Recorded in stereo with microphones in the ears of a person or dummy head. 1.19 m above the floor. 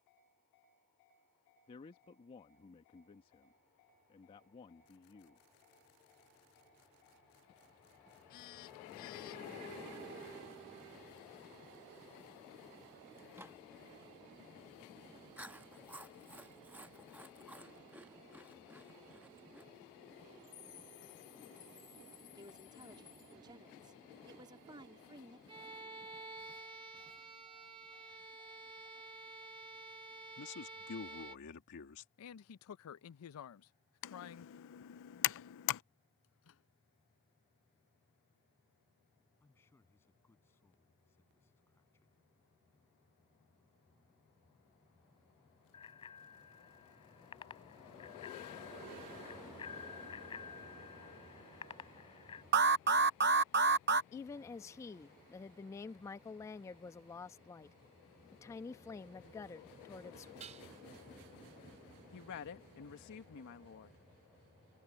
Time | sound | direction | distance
1.7 | a man speaking | 30° left (ahead or behind) | ?
8.3 | a phone buzzing | 50° left (ahead or behind) | ?
13.2 | a microwave | 15° right (ahead or behind) | ?
15.4 | chewing | 10° right (ahead or behind) | ?
20.4 | a chime | 60° left (ahead or behind) | ?
22.4 | a woman speaking | 25° right (ahead or behind) | ?
25.5 | a violin | 25° right (ahead or behind) | ?
30.4 | a man speaking | 55° left (ahead or behind) | ?
32.2 | a man speaking | 80° left | ?
34.0 | typing on a keyboard | 65° left (ahead or behind) | ?
36.2 | a microwave | 70° left (ahead or behind) | ?
39.4 | a man speaking | 10° left (ahead or behind) | ?
45.7 | a bicycle bell | 25° left (ahead or behind) | ?
52.5 | an alarm | 55° right (ahead or behind) | ?
54.1 | a woman speaking | 15° left (ahead or behind) | ?
60.4 | dishes clattering | 35° right (ahead or behind) | ?
62.1 | a woman speaking | 60° left (ahead or behind) | ?